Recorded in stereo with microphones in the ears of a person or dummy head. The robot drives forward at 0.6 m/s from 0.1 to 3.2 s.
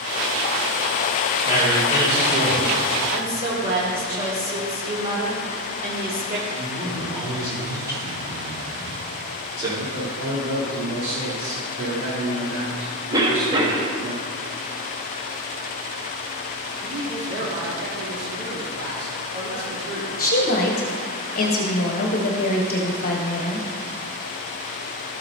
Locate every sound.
1.4 s a man speaking: 35° right (ahead or behind), 3 m; by 2.7 s 45° right (ahead or behind), 2.5 m
3.1 s a woman speaking: 45° right (ahead or behind), 2.5 m
6.5 s a man speaking: 20° right (ahead or behind), 4 m
9.8 s a man speaking: 65° right (ahead or behind), 3.5 m
13.1 s a cough: 20° right (ahead or behind), 1.7 m
16.8 s a man speaking: 50° right (ahead or behind), 3 m
20.2 s a woman speaking: 45° left (ahead or behind), 1.1 m